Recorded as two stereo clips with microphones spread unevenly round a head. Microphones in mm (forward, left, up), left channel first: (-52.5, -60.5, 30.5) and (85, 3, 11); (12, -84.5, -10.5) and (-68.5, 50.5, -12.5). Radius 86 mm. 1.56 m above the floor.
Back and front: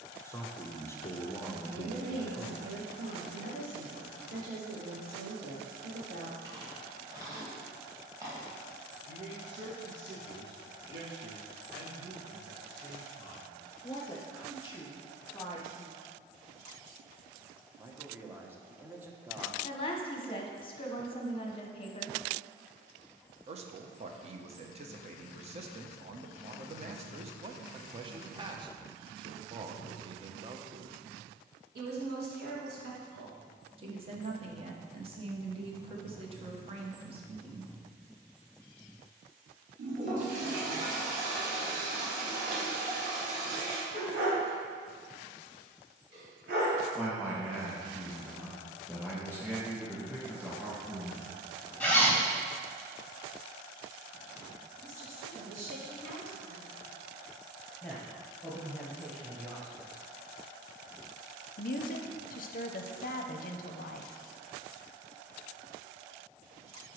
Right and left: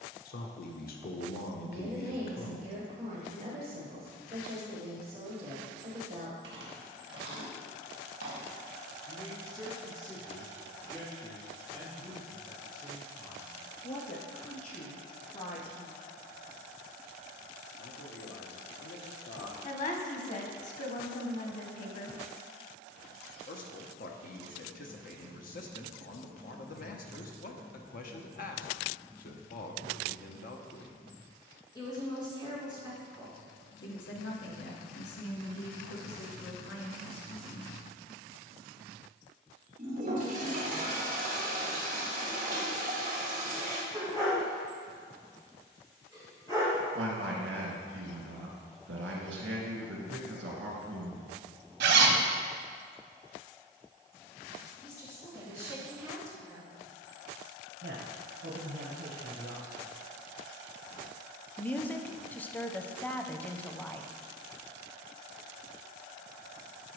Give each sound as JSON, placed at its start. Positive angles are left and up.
{"t": 0.2, "sound": "a man speaking", "azimuth_deg": -85, "distance_m": 0.8}
{"t": 1.6, "sound": "a woman speaking", "azimuth_deg": 60, "distance_m": 2.5}
{"t": 6.4, "sound": "chewing", "azimuth_deg": 100, "distance_m": 1.6}
{"t": 9.1, "sound": "a man speaking", "azimuth_deg": 25, "distance_m": 2.5}
{"t": 13.8, "sound": "a woman speaking", "azimuth_deg": -95, "distance_m": 2.5}
{"t": 17.8, "sound": "a man speaking", "azimuth_deg": -55, "distance_m": 0.9}
{"t": 19.6, "sound": "a woman speaking", "azimuth_deg": -100, "distance_m": 1.2}
{"t": 23.5, "sound": "a man speaking", "azimuth_deg": -25, "distance_m": 0.8}
{"t": 27.4, "sound": "a man speaking", "azimuth_deg": -35, "distance_m": 0.8}
{"t": 31.8, "sound": "a woman speaking", "azimuth_deg": 10, "distance_m": 2.5}
{"t": 33.8, "sound": "a woman speaking", "azimuth_deg": -30, "distance_m": 1.4}
{"t": 39.8, "sound": "a toilet flushing", "azimuth_deg": 75, "distance_m": 1.6}
{"t": 43.9, "sound": "a dog barking", "azimuth_deg": 5, "distance_m": 3.0}
{"t": 47.0, "sound": "a man speaking", "azimuth_deg": 105, "distance_m": 2.0}
{"t": 51.8, "sound": "a zipper", "azimuth_deg": 125, "distance_m": 0.8}
{"t": 54.8, "sound": "a woman speaking", "azimuth_deg": -5, "distance_m": 2.5}
{"t": 57.8, "sound": "a man speaking", "azimuth_deg": 115, "distance_m": 1.0}
{"t": 61.6, "sound": "a woman speaking", "azimuth_deg": -140, "distance_m": 0.6}